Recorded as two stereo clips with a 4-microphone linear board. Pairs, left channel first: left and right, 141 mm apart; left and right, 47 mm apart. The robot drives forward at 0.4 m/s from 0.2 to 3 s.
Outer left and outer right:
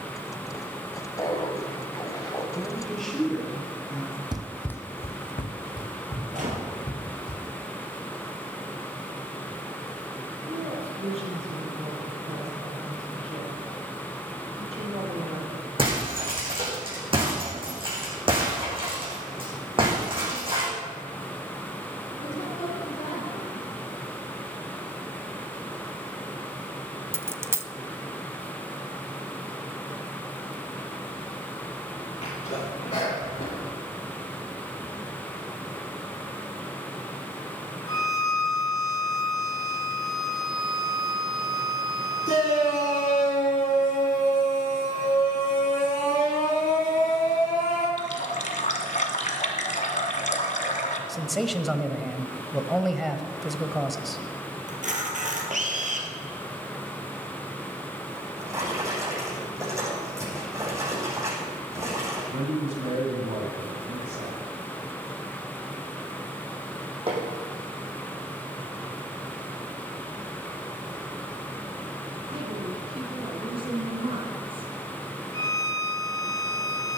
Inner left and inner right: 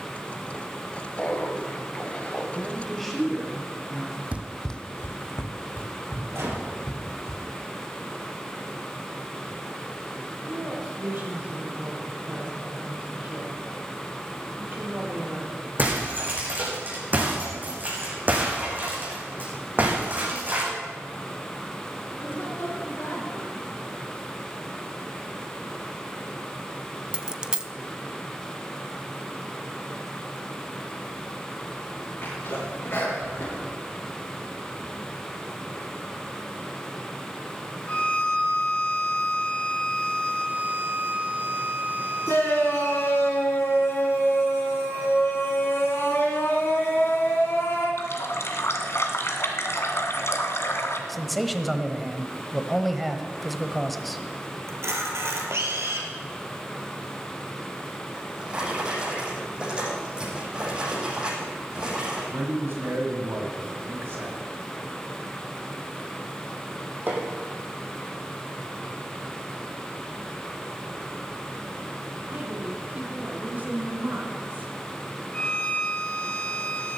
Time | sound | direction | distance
1.2 | laughter | 30° left (ahead or behind) | 1.3 m
2.5 | a woman speaking | 5° left (ahead or behind) | 6 m
4.3 | running footsteps | 30° right (ahead or behind) | 0.7 m
6.3 | a gunshot | 65° right (ahead or behind) | 6.5 m
10.4 | a woman speaking | 45° right (ahead or behind) | 6.5 m
15.8 | breaking glass | 40° right (ahead or behind) | 6 m
22.2 | a woman speaking | 60° left (ahead or behind) | 5.5 m
27.1 | a dropped coin | 20° right (ahead or behind) | 0.7 m
32.2 | a sneeze | 50° left (ahead or behind) | 4.5 m
37.9 | a violin | 25° left (ahead or behind) | 1.8 m
42.3 | a shout | 70° left (ahead or behind) | 4 m
48.0 | a running tap | 65° left (ahead or behind) | 1.7 m
51.1 | a man speaking | centre (ahead or behind) | 1.1 m
54.7 | a camera shutter | 65° right (ahead or behind) | 3 m
58.1 | a drawer | 20° right (ahead or behind) | 8 m
62.3 | a man speaking | 55° right (ahead or behind) | 1.8 m
67.1 | hammering | 45° right (ahead or behind) | 4 m
72.3 | a woman speaking | 40° right (ahead or behind) | 3 m
75.3 | a violin | 25° left (ahead or behind) | 1.2 m